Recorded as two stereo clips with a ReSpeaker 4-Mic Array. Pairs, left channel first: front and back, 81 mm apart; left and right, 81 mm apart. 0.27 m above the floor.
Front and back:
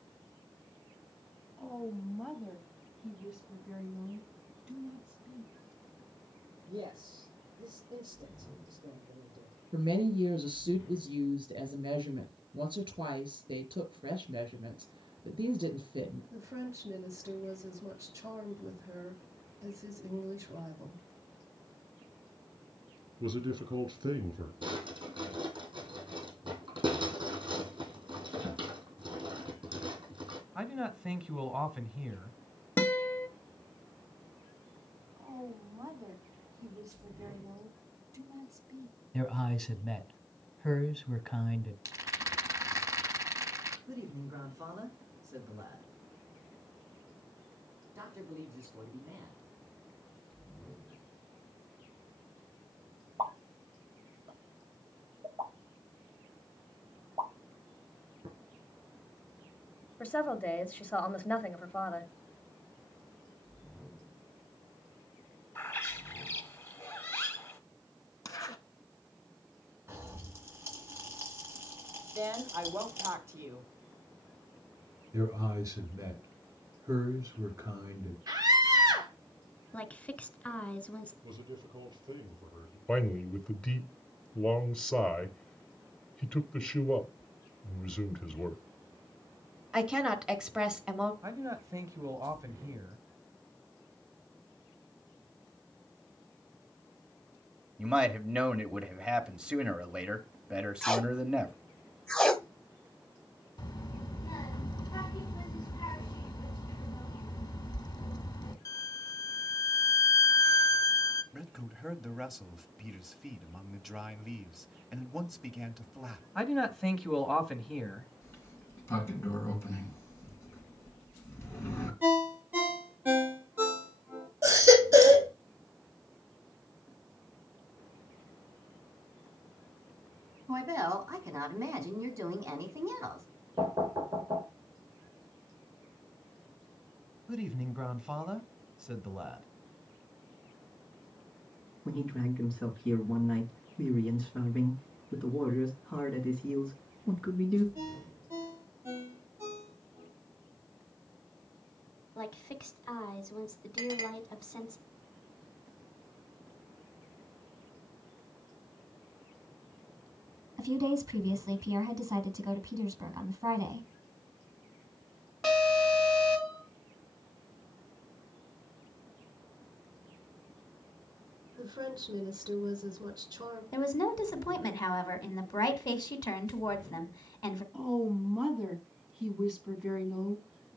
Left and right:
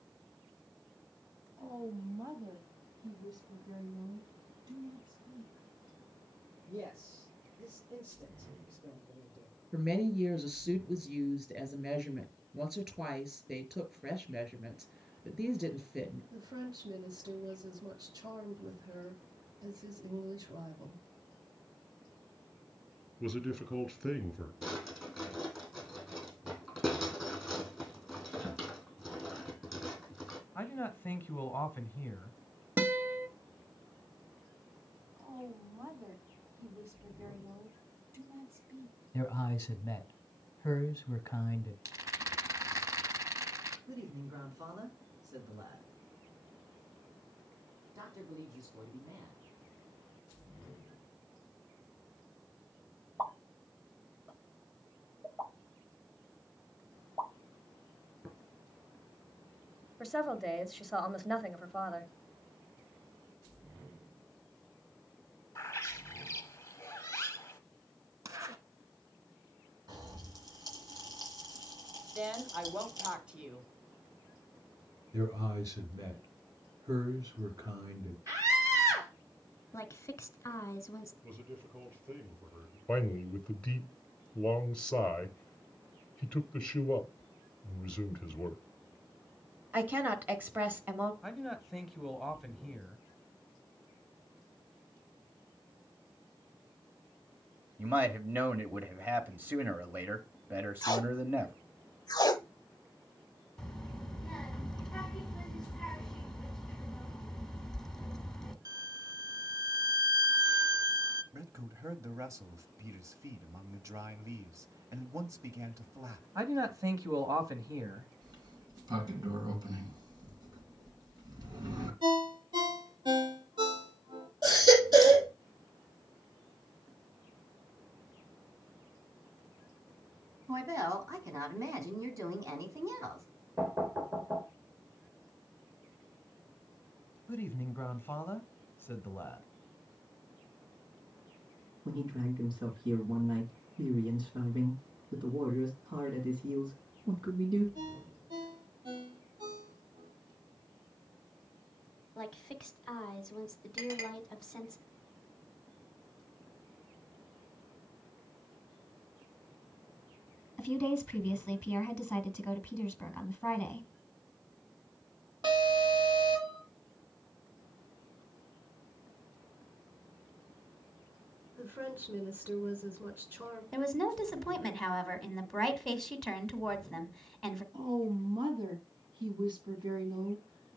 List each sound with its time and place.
1.6 s a woman speaking: 70° right, 1.5 m; by 5.5 s 105° right, 3 m
6.7 s a man speaking: 150° right, 5 m
9.7 s a woman speaking: 170° right, 5 m
16.3 s a woman speaking: 125° right, 4 m
23.2 s a man speaking: 175° right, 2.5 m
24.6 s a drawer: 170° right, 2.5 m
30.6 s a man speaking: 110° left, 1.0 m
32.8 s a guitar: 45° right, 0.7 m
35.2 s a woman speaking: 140° right, 2.5 m
39.1 s a man speaking: 70° left, 1.2 m
41.9 s a rattle: 135° right, 0.6 m
43.9 s a man speaking: 130° right, 3.5 m
48.0 s a man speaking: 125° right, 3 m
53.2 s a pop: 150° right, 5.5 m
58.2 s tapping: 170° right, 3 m
60.0 s a woman speaking: straight ahead, 0.9 m
65.5 s a bird: 50° left, 0.9 m
68.2 s a zipper: 40° right, 0.9 m
69.9 s a pop: 120° right, 2.5 m
72.2 s a woman speaking: 160° right, 1.2 m
75.1 s a man speaking: 130° right, 4.5 m
78.3 s a scream: 140° right, 4 m
79.7 s a woman speaking: 60° left, 1.2 m
81.2 s a man speaking: 150° right, 5 m
82.9 s a man speaking: 35° left, 1.0 m
89.7 s a woman speaking: 110° right, 1.2 m
91.2 s a man speaking: straight behind, 1.2 m
97.8 s a man speaking: 110° right, 1.1 m
100.8 s tape being pulled: 75° left, 0.6 m
103.6 s a child speaking: 10° left, 1.7 m
108.7 s a violin: 50° right, 0.5 m
111.3 s a man speaking: 90° right, 1.1 m
116.3 s a man speaking: 85° right, 1.5 m
118.2 s a sliding door: 55° right, 2.5 m
122.0 s a ringtone: 110° right, 1.6 m
124.4 s a baby crying: 125° right, 3 m
130.5 s a woman speaking: 130° right, 2.5 m
133.6 s knocking: 150° right, 3.5 m
137.3 s a man speaking: 110° left, 1.0 m
141.8 s a man speaking: 75° right, 2.5 m
147.8 s a ringtone: 120° right, 3.5 m
152.2 s a woman speaking: 10° left, 1.2 m
153.8 s a clink: 145° right, 3.5 m
160.6 s a woman speaking: 170° left, 1.4 m
165.4 s an alarm: 85° right, 3 m
171.6 s a woman speaking: 155° right, 2.5 m
173.7 s a woman speaking: 5° left, 1.7 m
177.7 s a woman speaking: 95° right, 3 m